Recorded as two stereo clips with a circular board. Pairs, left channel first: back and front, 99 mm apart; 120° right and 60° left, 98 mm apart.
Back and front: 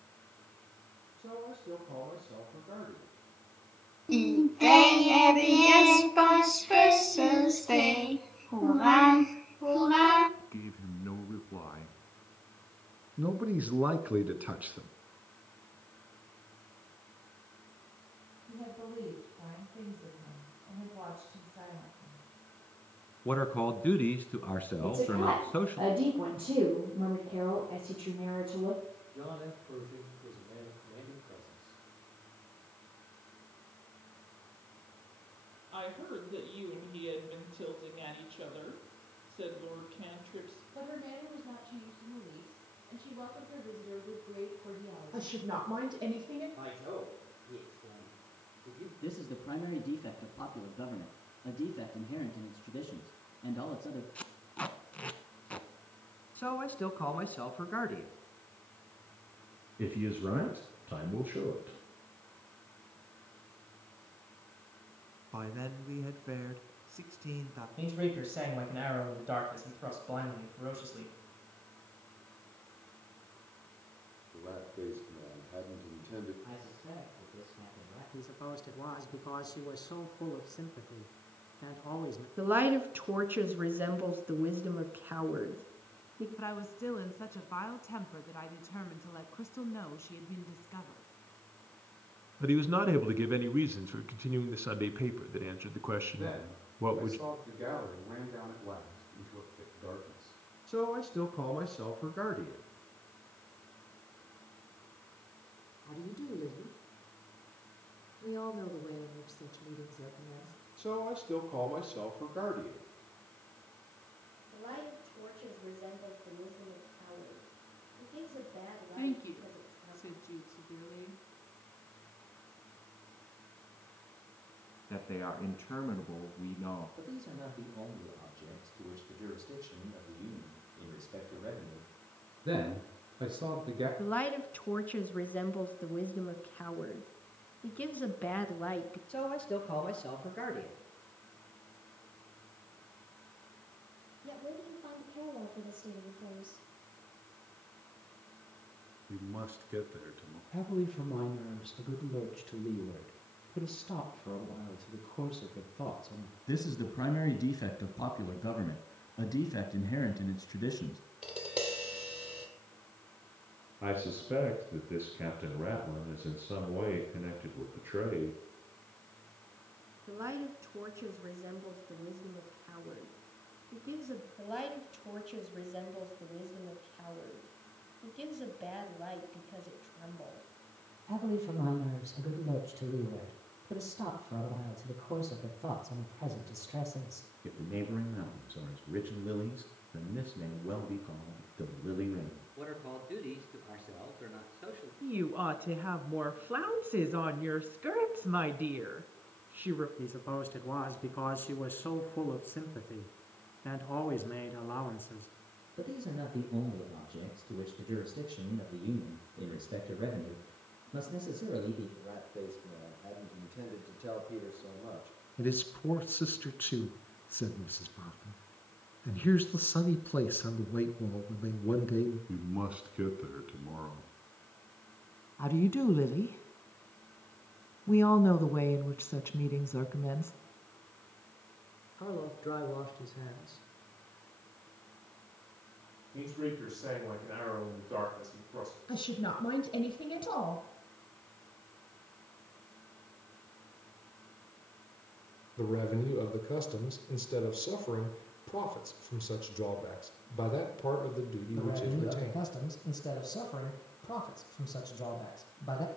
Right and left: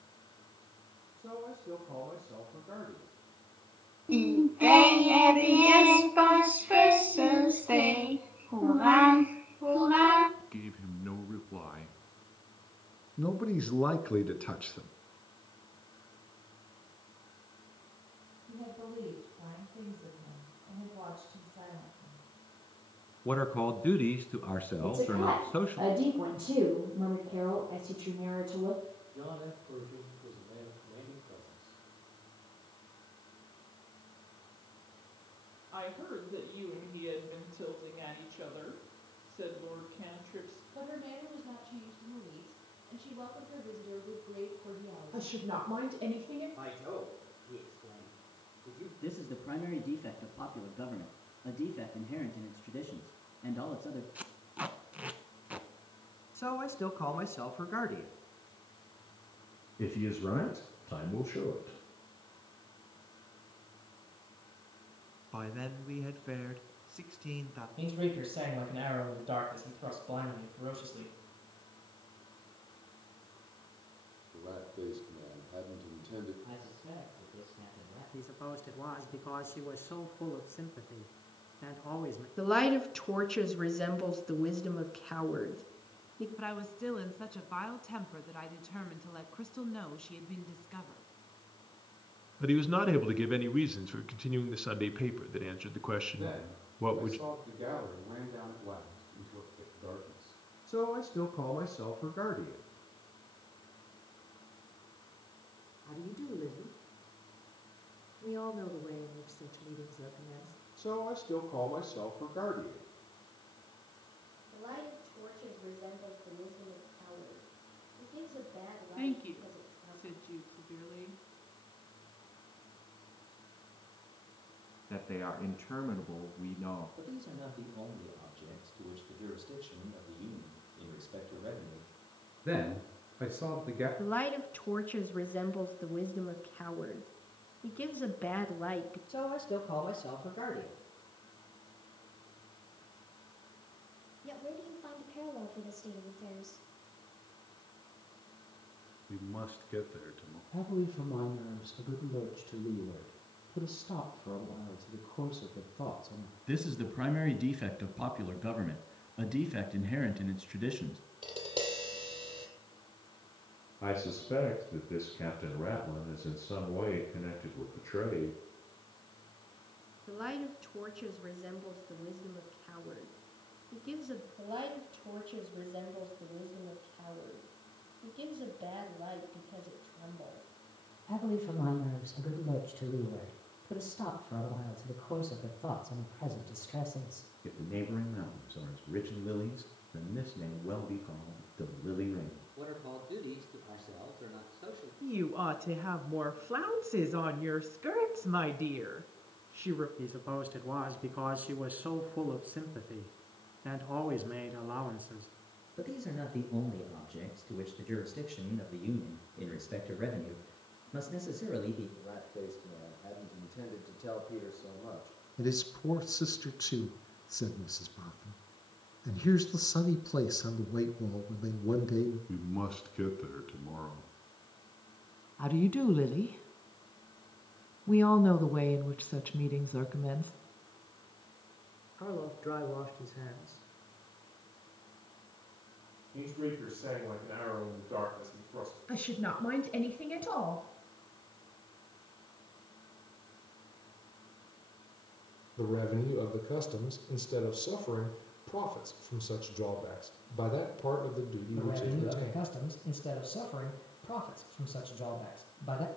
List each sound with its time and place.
1.2 s a man speaking: straight ahead, 3.5 m
4.1 s singing: 90° left, 0.6 m
10.4 s a man speaking: 165° left, 1.2 m
13.2 s a man speaking: 55° right, 1.2 m
18.5 s a woman speaking: 70° left, 6.5 m
23.2 s a man speaking: 145° right, 1.0 m
24.8 s a woman speaking: 30° left, 7 m
29.1 s a man speaking: 40° left, 7.5 m
35.7 s a woman speaking: 5° left, 3.5 m
40.8 s a woman speaking: 40° left, 5 m
45.1 s a woman speaking: 45° left, 6 m
46.6 s a man speaking: straight ahead, 6 m
49.0 s a man speaking: 145° right, 1.9 m
54.1 s tape being pulled: 115° left, 1.0 m
56.4 s a man speaking: 130° right, 1.6 m
59.8 s a man speaking: 65° right, 2 m
65.3 s a man speaking: 10° right, 1.4 m
67.8 s a man speaking: 70° left, 5 m
74.3 s a man speaking: 65° left, 3.5 m
76.4 s a man speaking: 70° left, 6.5 m
78.1 s a man speaking: 170° right, 1.5 m
82.4 s a woman speaking: 40° right, 1.6 m
86.4 s a woman speaking: 165° left, 1.3 m
92.4 s a man speaking: 10° right, 1.1 m
96.2 s a man speaking: 50° left, 7.5 m
100.7 s a man speaking: 95° right, 1.3 m
105.8 s a woman speaking: 155° right, 2.0 m
110.8 s a man speaking: 80° right, 4.5 m
114.5 s a woman speaking: 25° left, 7 m
119.0 s a woman speaking: 170° right, 1.8 m
124.9 s a man speaking: 150° right, 1.4 m
127.0 s a man speaking: 55° left, 5.5 m
132.4 s a man speaking: 5° right, 2.5 m
134.0 s a woman speaking: 145° right, 1.3 m
139.1 s a man speaking: 100° right, 3 m
144.2 s a woman speaking: 35° right, 4 m
149.1 s a man speaking: 55° right, 1.9 m
150.5 s a woman speaking: 95° right, 2.5 m
156.5 s a man speaking: 140° left, 1.7 m
161.2 s tapping: 80° left, 2.5 m
163.8 s a man speaking: 65° right, 3 m
170.1 s a woman speaking: 20° right, 1.3 m
174.4 s a woman speaking: 85° left, 3 m
181.1 s a woman speaking: 55° right, 4.5 m
187.4 s a man speaking: 60° right, 2.5 m
192.6 s a man speaking: 75° left, 3 m
195.0 s a woman speaking: 50° left, 1.3 m
200.0 s a man speaking: 125° left, 1.4 m
205.8 s a man speaking: 30° right, 3 m
212.0 s a man speaking: 65° right, 4.5 m
215.4 s a man speaking: 125° right, 1.3 m
222.3 s a man speaking: 50° right, 1.3 m
225.4 s a woman speaking: 165° right, 1.1 m
232.0 s a man speaking: 165° right, 1.9 m
236.1 s a man speaking: 50° left, 7.5 m
238.9 s a woman speaking: 170° left, 1.7 m
245.6 s a man speaking: 130° right, 3 m
251.6 s a man speaking: 135° right, 3.5 m